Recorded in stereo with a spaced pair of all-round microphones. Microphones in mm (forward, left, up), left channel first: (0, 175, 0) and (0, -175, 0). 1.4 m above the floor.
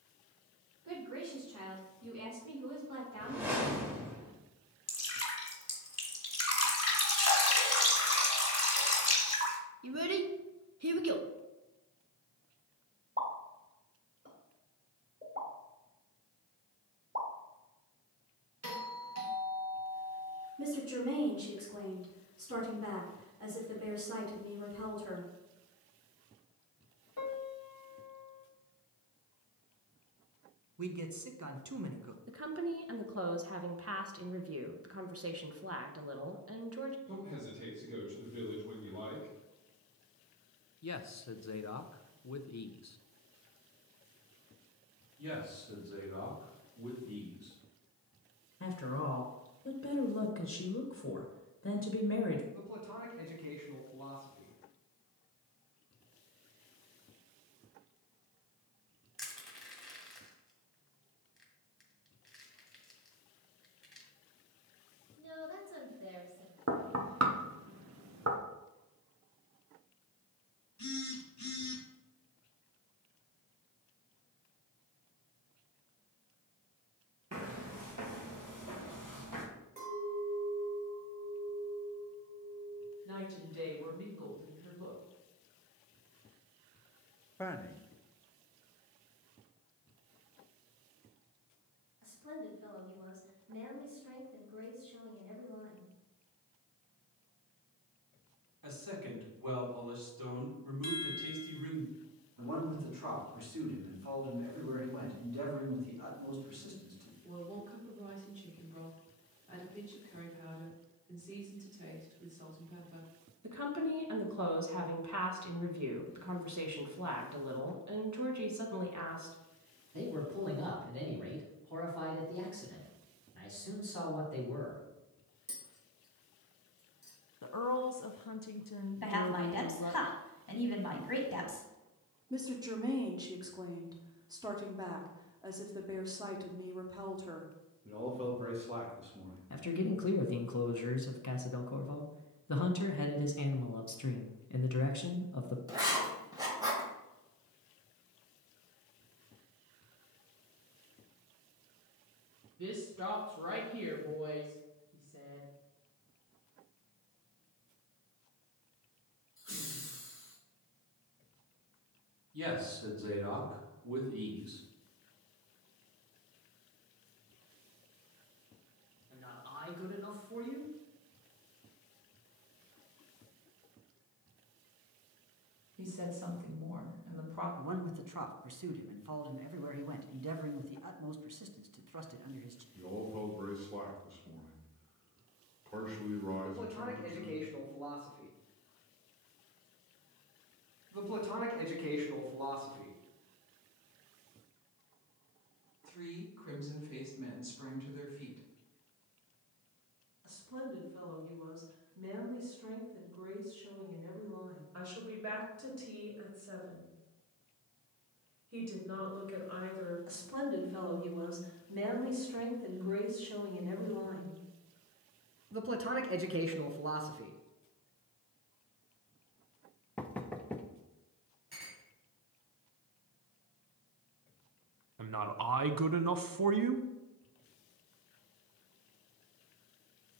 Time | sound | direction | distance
0.8 | a woman speaking | 50° right (ahead or behind) | 3 m
3.2 | a whoosh | 5° right (ahead or behind) | 1.6 m
4.9 | dripping | 40° left (ahead or behind) | 1.6 m
9.8 | a child speaking | 45° right (ahead or behind) | 0.7 m
13.2 | a pop | 35° right (ahead or behind) | 2.5 m
18.6 | a doorbell | 45° right (ahead or behind) | 1.8 m
20.6 | a woman speaking | 40° right (ahead or behind) | 3.5 m
27.2 | a piano | 65° left (ahead or behind) | 0.9 m
30.8 | a man speaking | 55° right (ahead or behind) | 0.8 m
32.3 | a woman speaking | 40° right (ahead or behind) | 0.9 m
37.1 | a man speaking | 20° right (ahead or behind) | 2 m
40.8 | a man speaking | 50° left (ahead or behind) | 0.5 m
45.2 | a man speaking | 40° right (ahead or behind) | 3 m
48.6 | a woman speaking | 40° left (ahead or behind) | 1.1 m
52.5 | a man speaking | 65° right (ahead or behind) | 1.1 m
59.2 | crushing | centre (ahead or behind) | 1.7 m
65.2 | a woman speaking | 45° right (ahead or behind) | 2 m
66.7 | knocking | 45° right (ahead or behind) | 0.8 m
70.8 | a phone buzzing | 50° left (ahead or behind) | 1.5 m
77.3 | footsteps | 50° right (ahead or behind) | 2 m
79.8 | a clink | 20° right (ahead or behind) | 3.5 m
83.0 | a woman speaking | 85° right | 2.0 m
87.4 | a man speaking | 5° left (ahead or behind) | 0.6 m
92.0 | a woman speaking | 65° right (ahead or behind) | 2.5 m
98.6 | a man speaking | 75° right (ahead or behind) | 2 m
100.8 | a chime | 50° left (ahead or behind) | 1.2 m
102.4 | a man speaking | 65° right (ahead or behind) | 3.5 m
107.2 | a woman speaking | 20° right (ahead or behind) | 2.5 m
113.4 | a woman speaking | 50° right (ahead or behind) | 1.3 m
119.9 | a man speaking | 90° right | 3 m
125.5 | tapping | 30° right (ahead or behind) | 1.6 m
127.4 | a woman speaking | 70° left (ahead or behind) | 0.5 m
129.0 | a woman speaking | 80° left | 1.4 m
132.3 | a woman speaking | 10° right (ahead or behind) | 1.1 m
137.8 | a man speaking | 20° right (ahead or behind) | 1.5 m
139.5 | a man speaking | 55° left (ahead or behind) | 0.8 m
145.7 | writing | 10° right (ahead or behind) | 1.5 m
152.6 | a woman speaking | 55° right (ahead or behind) | 1.6 m
159.4 | laughter | 40° left (ahead or behind) | 0.6 m
162.3 | a man speaking | 80° right | 2 m
169.1 | a man speaking | 30° right (ahead or behind) | 2 m
175.8 | a woman speaking | 60° right (ahead or behind) | 2 m
177.6 | a man speaking | 65° right (ahead or behind) | 0.7 m
182.7 | a man speaking | 25° right (ahead or behind) | 3.5 m
186.4 | a man speaking | 5° right (ahead or behind) | 1.9 m
190.9 | a man speaking | 75° right (ahead or behind) | 2 m
195.8 | a woman speaking | 50° right (ahead or behind) | 3 m
200.2 | a woman speaking | 65° right (ahead or behind) | 2.5 m
204.7 | a woman speaking | 45° right (ahead or behind) | 2.5 m
210.1 | a woman speaking | 80° right | 2.5 m
215.5 | a man speaking | 40° right (ahead or behind) | 0.7 m
220.0 | knocking | 5° left (ahead or behind) | 0.5 m
221.5 | a clink | 15° right (ahead or behind) | 3.5 m
225.0 | a man speaking | 70° right (ahead or behind) | 0.5 m